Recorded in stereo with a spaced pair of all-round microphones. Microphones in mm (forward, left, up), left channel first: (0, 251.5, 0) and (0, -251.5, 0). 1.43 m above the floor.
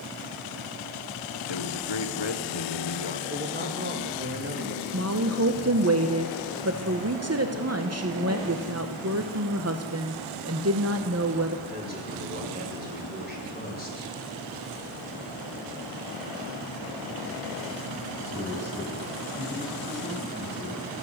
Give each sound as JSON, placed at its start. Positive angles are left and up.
{"t": 1.5, "sound": "a man speaking", "side_deg": 55, "distance_m": 1.2}
{"t": 3.3, "sound": "a man speaking", "side_deg": -20, "distance_m": 2.5}
{"t": 4.9, "sound": "a woman speaking", "side_deg": -30, "distance_m": 0.8}
{"t": 11.7, "sound": "a man speaking", "side_deg": -20, "distance_m": 3.5}
{"t": 18.2, "sound": "a man speaking", "side_deg": -60, "distance_m": 9.5}